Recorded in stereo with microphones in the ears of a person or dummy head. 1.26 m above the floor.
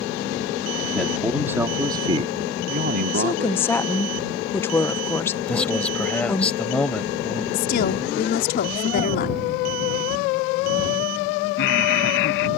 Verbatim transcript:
then pulled himself to his feet, yawning broadly. Silk and satin, which were, of course, this was perhaps um, the moment. Still, we must hope for better luck.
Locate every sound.
0.9 s a man speaking: 5° left (ahead or behind); by 3.7 s 60° right (ahead or behind)
3.1 s a woman speaking: 10° left (ahead or behind)
5.5 s a man speaking: 10° left (ahead or behind)
7.5 s a woman speaking: 50° left (ahead or behind)
11.6 s laughter: 65° left (ahead or behind)